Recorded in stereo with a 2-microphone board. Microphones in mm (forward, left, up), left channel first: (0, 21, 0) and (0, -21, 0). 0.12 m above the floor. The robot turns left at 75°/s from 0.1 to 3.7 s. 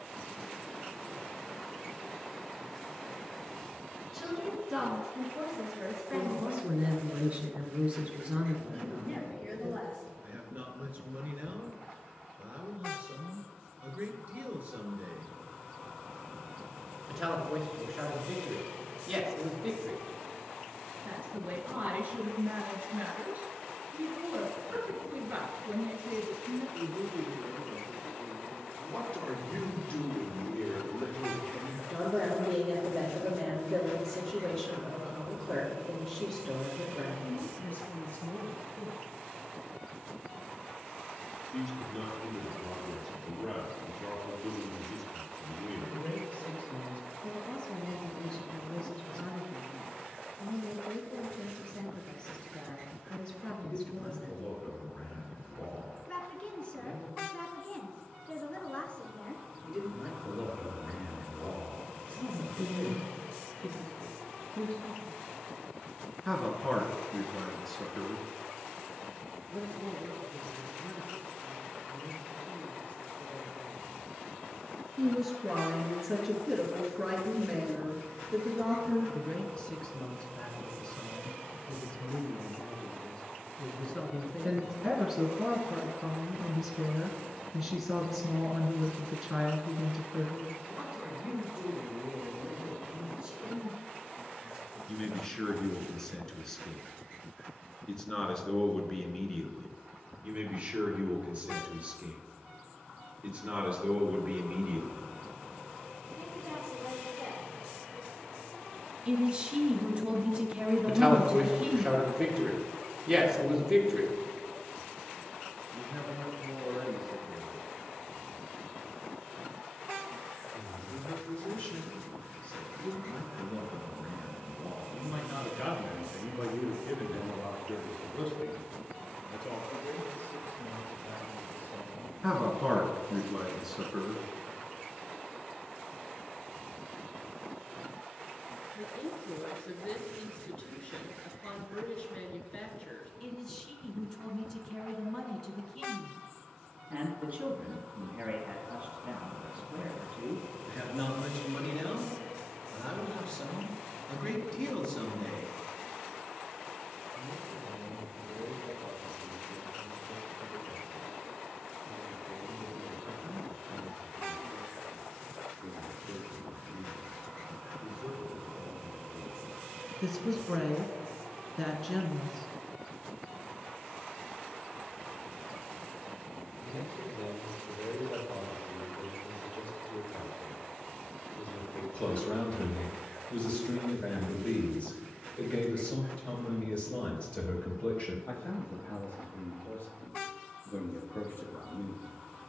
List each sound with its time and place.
4.1 s a woman speaking: 5° right (ahead or behind), 1.5 m
6.1 s a woman speaking: 35° right (ahead or behind), 1.5 m
8.7 s a woman speaking: 20° left (ahead or behind), 3 m
10.2 s a man speaking: 45° right (ahead or behind), 1.4 m
17.1 s a man speaking: 5° right (ahead or behind), 1.9 m
21.1 s a woman speaking: 45° right (ahead or behind), 1.6 m
26.7 s a man speaking: 35° right (ahead or behind), 1.4 m
28.8 s a man speaking: 35° left (ahead or behind), 2.5 m
31.9 s a woman speaking: 15° left (ahead or behind), 3 m
37.2 s a woman speaking: 50° left (ahead or behind), 1.6 m
41.5 s a man speaking: 10° left (ahead or behind), 2.5 m
45.9 s a man speaking: 35° left (ahead or behind), 3 m
47.2 s a woman speaking: 25° left (ahead or behind), 1.9 m
53.6 s a man speaking: 40° left (ahead or behind), 3 m
56.1 s a woman speaking: 25° left (ahead or behind), 1.1 m
59.6 s a man speaking: 5° right (ahead or behind), 2.5 m
62.0 s a woman speaking: 60° left (ahead or behind), 2 m
66.2 s a man speaking: 5° left (ahead or behind), 1.3 m
69.5 s a man speaking: 40° left (ahead or behind), 2 m
75.0 s a woman speaking: 5° right (ahead or behind), 2 m
79.1 s a man speaking: 25° left (ahead or behind), 1.3 m
84.4 s a woman speaking: 5° right (ahead or behind), 1.2 m
90.6 s a man speaking: 25° right (ahead or behind), 2 m
94.9 s a man speaking: 10° left (ahead or behind), 1.1 m
100.2 s a man speaking: 30° right (ahead or behind), 1.8 m
106.2 s a woman speaking: 65° left (ahead or behind), 3.5 m
109.0 s a man speaking: 30° right (ahead or behind), 1.9 m
110.9 s a man speaking: 10° right (ahead or behind), 2 m
115.7 s a man speaking: 5° right (ahead or behind), 1.2 m
120.5 s a man speaking: 30° left (ahead or behind), 1.9 m
122.8 s a man speaking: 15° left (ahead or behind), 1.6 m
124.9 s a man speaking: 30° left (ahead or behind), 1.5 m
129.7 s a man speaking: 60° left (ahead or behind), 2.5 m
132.2 s a man speaking: 10° right (ahead or behind), 1.1 m
138.8 s a woman speaking: 25° left (ahead or behind), 1.4 m
143.2 s a man speaking: 10° left (ahead or behind), 1.3 m
146.9 s a man speaking: 35° right (ahead or behind), 2.5 m
150.7 s a man speaking: 20° left (ahead or behind), 2.0 m
157.2 s a man speaking: 55° left (ahead or behind), 3.5 m
163.0 s a man speaking: 30° right (ahead or behind), 1.7 m
170.0 s a woman speaking: 5° left (ahead or behind), 1.1 m
176.6 s a man speaking: 35° left (ahead or behind), 3 m
181.9 s a man speaking: 30° left (ahead or behind), 3 m
188.3 s a man speaking: 60° left (ahead or behind), 3 m